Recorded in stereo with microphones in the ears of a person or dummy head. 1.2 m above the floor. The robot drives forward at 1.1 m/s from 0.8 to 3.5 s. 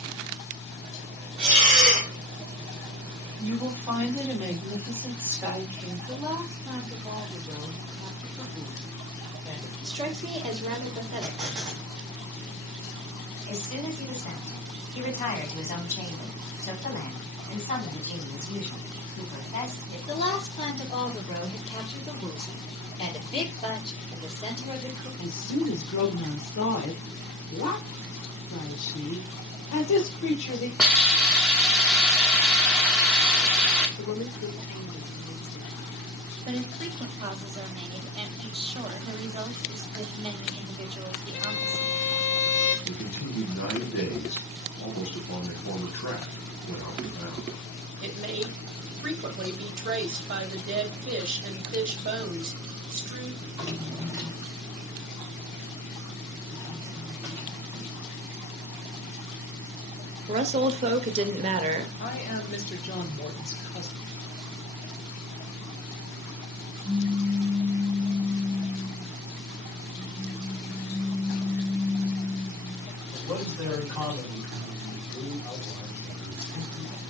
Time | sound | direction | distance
1.4 | breathing | 50° right (ahead or behind) | 1.6 m
3.4 | a woman speaking | 10° right (ahead or behind) | 1.8 m
6.1 | a woman speaking | 5° right (ahead or behind) | 1.6 m
9.8 | a woman speaking | 30° right (ahead or behind) | 1.2 m
11.2 | an explosion | 30° right (ahead or behind) | 1.3 m
13.5 | a woman speaking | 35° left (ahead or behind) | 3.5 m
20.1 | a woman speaking | 25° left (ahead or behind) | 1.5 m
25.2 | a woman speaking | 70° left (ahead or behind) | 0.7 m
30.8 | a hiss | centre (ahead or behind) | 0.5 m
34.0 | a woman speaking | 70° left (ahead or behind) | 0.7 m
36.5 | a woman speaking | 30° right (ahead or behind) | 0.8 m
41.3 | a violin | 65° left (ahead or behind) | 1.0 m
42.9 | a man speaking | 65° left (ahead or behind) | 2 m
48.0 | a woman speaking | 45° right (ahead or behind) | 1.2 m
53.4 | a drawer | 15° right (ahead or behind) | 1.5 m
60.3 | a woman speaking | 30° right (ahead or behind) | 0.5 m
62.0 | a woman speaking | 45° left (ahead or behind) | 0.9 m
66.8 | a pop | 5° right (ahead or behind) | 1.8 m
73.1 | a man speaking | 5° right (ahead or behind) | 4 m